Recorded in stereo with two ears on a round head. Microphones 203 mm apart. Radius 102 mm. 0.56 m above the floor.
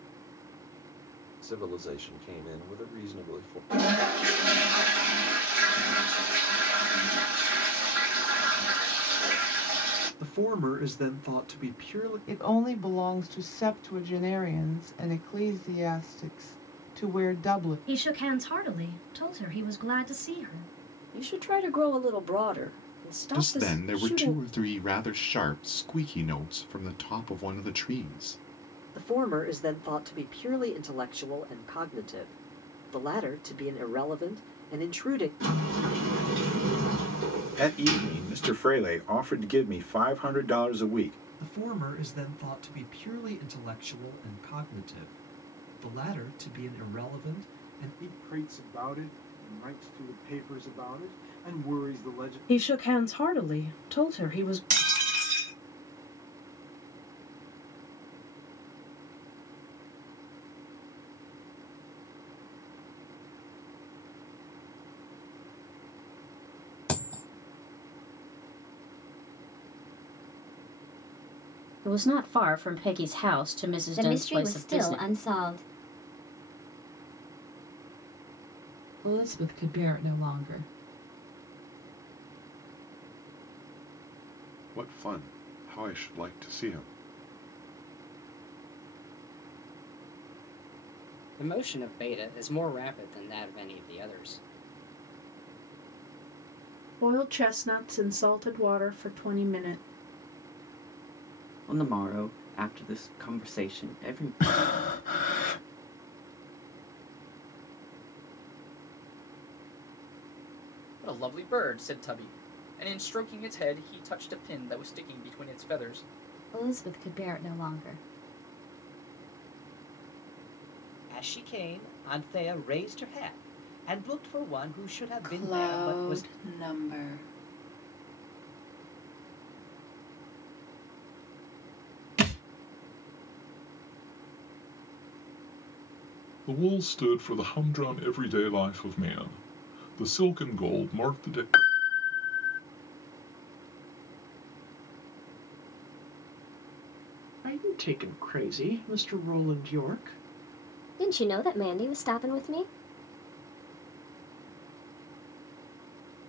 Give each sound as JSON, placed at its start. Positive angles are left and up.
{"t": 1.4, "sound": "a man speaking", "side_deg": -25, "distance_m": 1.5}
{"t": 3.7, "sound": "a toilet flushing", "side_deg": -40, "distance_m": 1.6}
{"t": 10.2, "sound": "a man speaking", "side_deg": -45, "distance_m": 1.6}
{"t": 12.3, "sound": "a woman speaking", "side_deg": 15, "distance_m": 1.0}
{"t": 17.9, "sound": "a woman speaking", "side_deg": -50, "distance_m": 2.0}
{"t": 21.1, "sound": "a woman speaking", "side_deg": -25, "distance_m": 1.2}
{"t": 23.3, "sound": "a man speaking", "side_deg": 25, "distance_m": 0.7}
{"t": 28.9, "sound": "a man speaking", "side_deg": -20, "distance_m": 1.2}
{"t": 35.4, "sound": "a sliding door", "side_deg": -60, "distance_m": 1.5}
{"t": 37.6, "sound": "a man speaking", "side_deg": -10, "distance_m": 1.4}
{"t": 41.4, "sound": "a man speaking", "side_deg": -45, "distance_m": 2.0}
{"t": 48.0, "sound": "a man speaking", "side_deg": -20, "distance_m": 0.9}
{"t": 52.5, "sound": "a woman speaking", "side_deg": 30, "distance_m": 0.8}
{"t": 54.7, "sound": "dishes clattering", "side_deg": -35, "distance_m": 1.5}
{"t": 66.9, "sound": "a dropped coin", "side_deg": 5, "distance_m": 0.6}
{"t": 71.8, "sound": "a woman speaking", "side_deg": -20, "distance_m": 0.8}
{"t": 74.0, "sound": "a woman speaking", "side_deg": 0, "distance_m": 0.9}
{"t": 79.0, "sound": "a woman speaking", "side_deg": -50, "distance_m": 1.5}
{"t": 84.8, "sound": "a man speaking", "side_deg": -10, "distance_m": 0.6}
{"t": 91.4, "sound": "a man speaking", "side_deg": 25, "distance_m": 0.6}
{"t": 97.0, "sound": "a woman speaking", "side_deg": -35, "distance_m": 1.4}
{"t": 101.7, "sound": "a man speaking", "side_deg": 0, "distance_m": 1.0}
{"t": 104.4, "sound": "breathing", "side_deg": 35, "distance_m": 0.8}
{"t": 111.0, "sound": "a man speaking", "side_deg": 15, "distance_m": 1.1}
{"t": 116.5, "sound": "a woman speaking", "side_deg": 10, "distance_m": 0.7}
{"t": 121.1, "sound": "a man speaking", "side_deg": 30, "distance_m": 0.7}
{"t": 125.2, "sound": "a woman speaking", "side_deg": 10, "distance_m": 1.2}
{"t": 132.2, "sound": "a thud", "side_deg": -50, "distance_m": 1.1}
{"t": 136.5, "sound": "a man speaking", "side_deg": 25, "distance_m": 0.8}
{"t": 141.5, "sound": "a piano", "side_deg": 55, "distance_m": 0.6}
{"t": 147.4, "sound": "a woman speaking", "side_deg": -45, "distance_m": 1.2}
{"t": 151.0, "sound": "a woman speaking", "side_deg": 15, "distance_m": 0.8}